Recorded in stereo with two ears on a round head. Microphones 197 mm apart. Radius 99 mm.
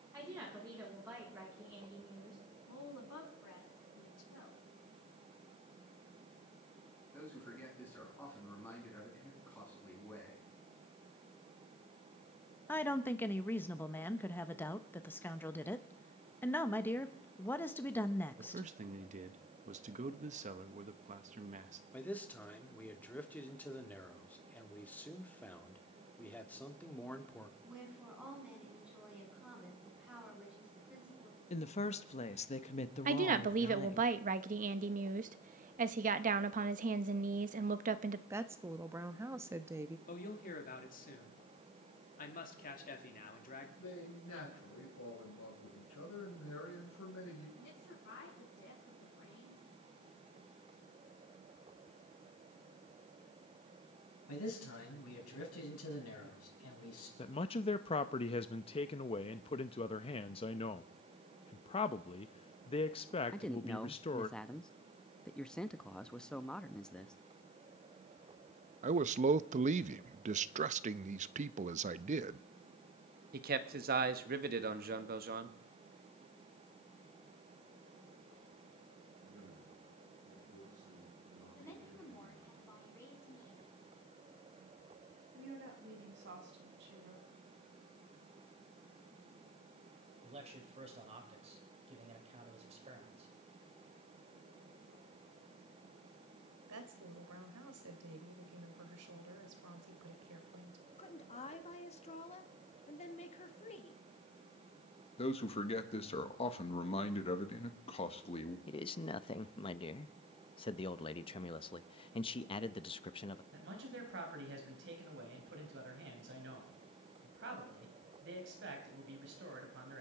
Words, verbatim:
I do not believe it will bite, King Andy mused. All above breath means no. Those who forget this are often reminded of it in a costly way. I don't think any reasonable man could have a doubt that the scoundrel did it. And now, my dear, what is to be done next? The first thing they did was to go to the cellar where the plaster mass. By this time, we had drifted into the Narrows, and we soon found we had something more important. Wherefore all men enjoy in common the power which is the principle. In the first place, they commit the wrong. I do not believe it will bite, Raggedy Andy mused, as he got down upon his hands and knees and looked up into... That's the little brown house, said Davy. Oh, you'll hear about it soon. I must catch Effie now and drag... They naturally fall in love with each other and marry, and for many... It survived the death of the brain. By this time, we had drifted into the Narrows, and we... That much of their property has been taken away and put into other hands, I know. And probably, they expect it will be restored... I didn't know, Miss Adams, that your Santa Claus was so modern as this. I was loath to leave him, distrusting these people as I did. He kept his eyes riveted on Jean Valjean. The men from the morgue had found raised meat. We are not leaving Sawston, she wrote. He lectured first on optics, giving an account of his experiments. That's the little brown house, said Davy, looking over her shoulder as Phronsie put it carefully into... Couldn't I buy Estralla and then make her free? Those who forget this are often reminded of it in a costly... It is nothing, my dear, said the old lady tremulously, and she added the description of... That much of their property has been taken away and put into other hands, I know. And probably, they expect it will be restored upon their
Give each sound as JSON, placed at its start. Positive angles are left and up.
{"t": 0.1, "sound": "a woman speaking", "side_deg": -15, "distance_m": 9.0}
{"t": 2.7, "sound": "a woman speaking", "side_deg": 80, "distance_m": 7.5}
{"t": 7.1, "sound": "a man speaking", "side_deg": 10, "distance_m": 6.5}
{"t": 12.7, "sound": "a woman speaking", "side_deg": 10, "distance_m": 0.9}
{"t": 18.4, "sound": "a man speaking", "side_deg": -35, "distance_m": 0.9}
{"t": 21.9, "sound": "a man speaking", "side_deg": 10, "distance_m": 1.7}
{"t": 27.6, "sound": "a woman speaking", "side_deg": -5, "distance_m": 7.5}
{"t": 31.5, "sound": "a woman speaking", "side_deg": 30, "distance_m": 0.9}
{"t": 33.0, "sound": "a woman speaking", "side_deg": -35, "distance_m": 0.9}
{"t": 38.3, "sound": "a woman speaking", "side_deg": -10, "distance_m": 0.8}
{"t": 40.1, "sound": "a man speaking", "side_deg": 40, "distance_m": 2.0}
{"t": 43.8, "sound": "a man speaking", "side_deg": 75, "distance_m": 4.5}
{"t": 47.6, "sound": "a woman speaking", "side_deg": 55, "distance_m": 6.5}
{"t": 54.3, "sound": "a man speaking", "side_deg": 80, "distance_m": 7.0}
{"t": 57.2, "sound": "a man speaking", "side_deg": 25, "distance_m": 0.6}
{"t": 63.3, "sound": "a man speaking", "side_deg": 5, "distance_m": 0.6}
{"t": 68.8, "sound": "a man speaking", "side_deg": -35, "distance_m": 0.5}
{"t": 73.3, "sound": "a man speaking", "side_deg": -45, "distance_m": 1.2}
{"t": 79.2, "sound": "a man speaking", "side_deg": -55, "distance_m": 9.5}
{"t": 81.5, "sound": "a woman speaking", "side_deg": 15, "distance_m": 6.0}
{"t": 85.3, "sound": "a woman speaking", "side_deg": -60, "distance_m": 5.5}
{"t": 90.2, "sound": "a man speaking", "side_deg": -30, "distance_m": 3.5}
{"t": 96.7, "sound": "a woman speaking", "side_deg": -80, "distance_m": 3.0}
{"t": 101.0, "sound": "a woman speaking", "side_deg": 30, "distance_m": 1.5}
{"t": 105.2, "sound": "a man speaking", "side_deg": 30, "distance_m": 1.2}
{"t": 108.7, "sound": "a man speaking", "side_deg": 25, "distance_m": 0.6}
{"t": 113.5, "sound": "a man speaking", "side_deg": -60, "distance_m": 4.0}